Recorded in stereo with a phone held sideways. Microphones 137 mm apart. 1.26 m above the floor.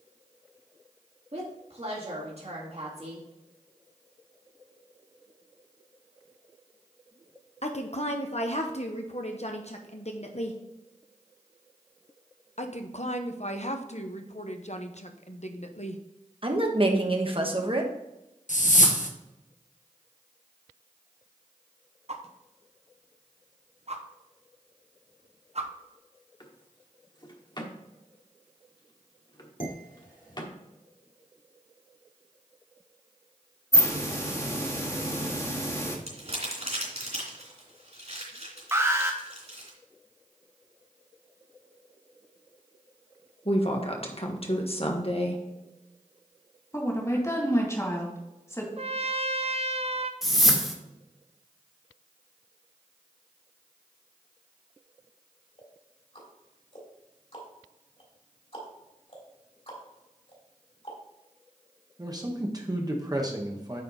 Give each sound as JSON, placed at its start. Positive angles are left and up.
{"t": 1.3, "sound": "a woman speaking", "side_deg": -50, "distance_m": 2.0}
{"t": 7.6, "sound": "a woman speaking", "side_deg": 55, "distance_m": 0.8}
{"t": 12.6, "sound": "a woman speaking", "side_deg": 55, "distance_m": 0.8}
{"t": 16.4, "sound": "a woman speaking", "side_deg": -40, "distance_m": 1.3}
{"t": 18.5, "sound": "a whoosh", "side_deg": 65, "distance_m": 1.0}
{"t": 22.1, "sound": "a whoosh", "side_deg": -50, "distance_m": 0.8}
{"t": 26.4, "sound": "a drawer", "side_deg": 35, "distance_m": 1.2}
{"t": 29.6, "sound": "dishes clattering", "side_deg": 75, "distance_m": 2.0}
{"t": 33.7, "sound": "a hiss", "side_deg": 25, "distance_m": 1.6}
{"t": 36.1, "sound": "crumpling", "side_deg": -55, "distance_m": 3.0}
{"t": 38.7, "sound": "an alarm", "side_deg": -20, "distance_m": 0.9}
{"t": 43.5, "sound": "a woman speaking", "side_deg": 45, "distance_m": 1.4}
{"t": 46.7, "sound": "a woman speaking", "side_deg": 20, "distance_m": 2.5}
{"t": 48.8, "sound": "a trumpet", "side_deg": -50, "distance_m": 0.5}
{"t": 50.2, "sound": "a whoosh", "side_deg": 0, "distance_m": 1.6}
{"t": 55.6, "sound": "ticking", "side_deg": 50, "distance_m": 3.0}
{"t": 62.0, "sound": "a man speaking", "side_deg": -30, "distance_m": 1.1}